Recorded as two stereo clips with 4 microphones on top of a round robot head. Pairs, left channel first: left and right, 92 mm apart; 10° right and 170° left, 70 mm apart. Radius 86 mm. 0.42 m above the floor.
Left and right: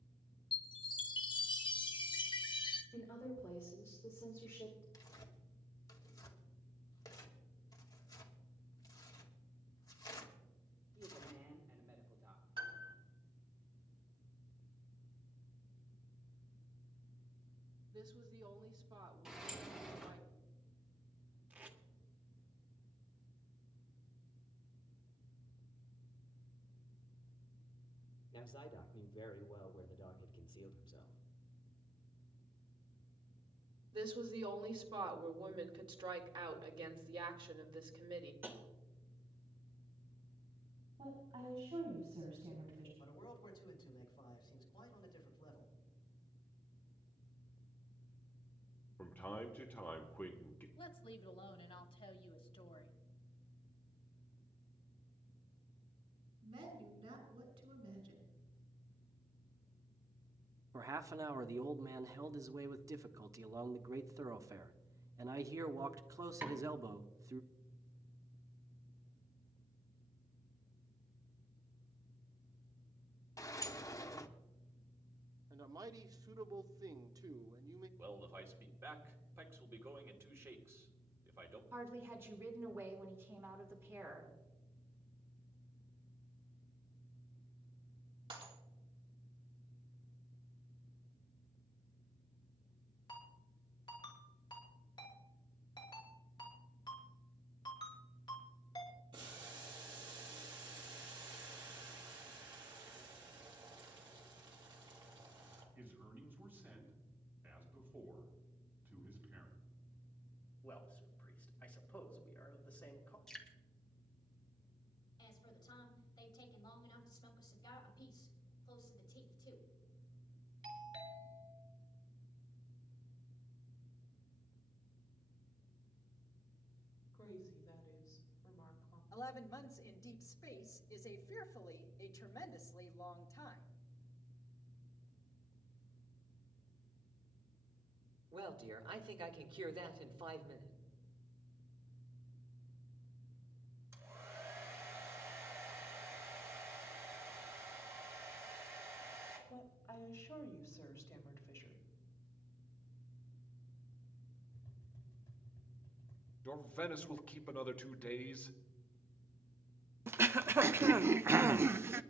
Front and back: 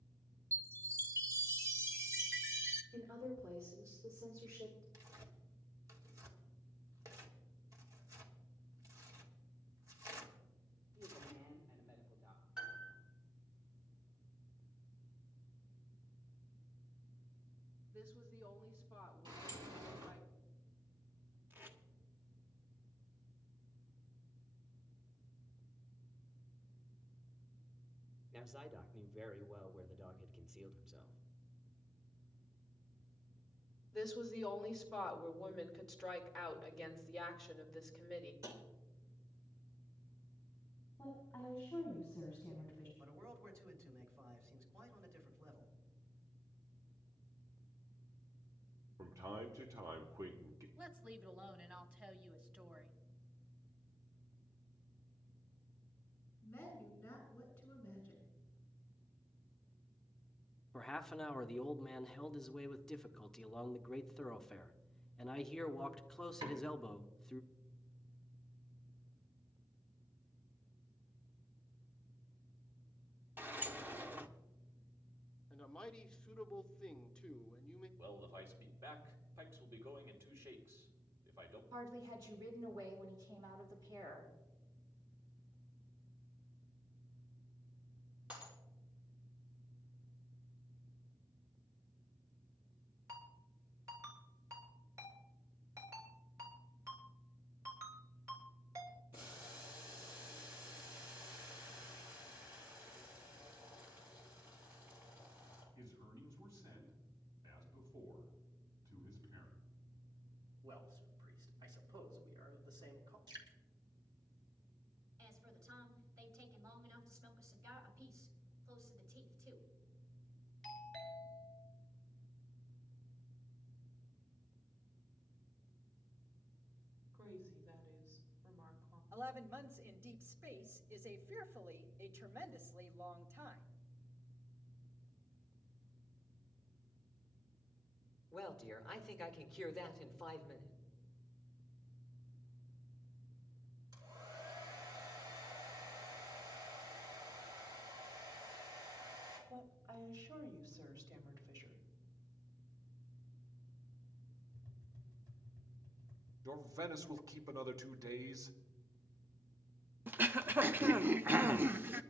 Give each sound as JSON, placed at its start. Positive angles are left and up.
{"t": 0.5, "sound": "a chime", "azimuth_deg": 120, "distance_m": 1.4}
{"t": 2.9, "sound": "a woman speaking", "azimuth_deg": 150, "distance_m": 3.0}
{"t": 4.9, "sound": "tearing paper", "azimuth_deg": 135, "distance_m": 2.0}
{"t": 10.9, "sound": "a man speaking", "azimuth_deg": -140, "distance_m": 2.5}
{"t": 12.6, "sound": "a piano", "azimuth_deg": -110, "distance_m": 3.5}
{"t": 17.9, "sound": "a woman speaking", "azimuth_deg": -125, "distance_m": 2.5}
{"t": 19.2, "sound": "a sliding door", "azimuth_deg": -175, "distance_m": 3.0}
{"t": 21.5, "sound": "tape being pulled", "azimuth_deg": -155, "distance_m": 1.7}
{"t": 28.3, "sound": "a man speaking", "azimuth_deg": 95, "distance_m": 2.5}
{"t": 33.9, "sound": "a woman speaking", "azimuth_deg": -95, "distance_m": 2.0}
{"t": 38.4, "sound": "tapping", "azimuth_deg": -155, "distance_m": 3.0}
{"t": 41.0, "sound": "a woman speaking", "azimuth_deg": -80, "distance_m": 5.5}
{"t": 43.0, "sound": "a man speaking", "azimuth_deg": 125, "distance_m": 4.0}
{"t": 49.0, "sound": "a man speaking", "azimuth_deg": 155, "distance_m": 1.1}
{"t": 50.8, "sound": "a woman speaking", "azimuth_deg": 100, "distance_m": 1.9}
{"t": 56.4, "sound": "a woman speaking", "azimuth_deg": -80, "distance_m": 6.0}
{"t": 60.7, "sound": "a man speaking", "azimuth_deg": -90, "distance_m": 0.8}
{"t": 66.4, "sound": "a snare drum", "azimuth_deg": -155, "distance_m": 1.9}
{"t": 73.4, "sound": "a sliding door", "azimuth_deg": 120, "distance_m": 1.0}
{"t": 75.5, "sound": "a man speaking", "azimuth_deg": -85, "distance_m": 0.9}
{"t": 78.0, "sound": "a man speaking", "azimuth_deg": -145, "distance_m": 2.5}
{"t": 81.7, "sound": "a woman speaking", "azimuth_deg": -155, "distance_m": 4.5}
{"t": 88.3, "sound": "breaking glass", "azimuth_deg": -115, "distance_m": 5.0}
{"t": 93.1, "sound": "a ringtone", "azimuth_deg": 130, "distance_m": 3.5}
{"t": 99.1, "sound": "boiling", "azimuth_deg": -125, "distance_m": 4.0}
{"t": 105.8, "sound": "a man speaking", "azimuth_deg": -155, "distance_m": 3.5}
{"t": 110.6, "sound": "a man speaking", "azimuth_deg": 165, "distance_m": 4.0}
{"t": 113.3, "sound": "dripping", "azimuth_deg": 175, "distance_m": 2.0}
{"t": 115.2, "sound": "a woman speaking", "azimuth_deg": 135, "distance_m": 5.5}
{"t": 120.6, "sound": "a doorbell", "azimuth_deg": -95, "distance_m": 4.0}
{"t": 127.1, "sound": "a woman speaking", "azimuth_deg": 135, "distance_m": 2.0}
{"t": 129.1, "sound": "a woman speaking", "azimuth_deg": 130, "distance_m": 1.7}
{"t": 138.3, "sound": "a man speaking", "azimuth_deg": -95, "distance_m": 1.6}
{"t": 143.9, "sound": "a hair dryer", "azimuth_deg": -150, "distance_m": 3.5}
{"t": 149.5, "sound": "a woman speaking", "azimuth_deg": 150, "distance_m": 4.0}
{"t": 154.5, "sound": "tapping", "azimuth_deg": 150, "distance_m": 9.0}
{"t": 156.4, "sound": "a man speaking", "azimuth_deg": 160, "distance_m": 1.3}
{"t": 160.1, "sound": "throat clearing", "azimuth_deg": -145, "distance_m": 0.5}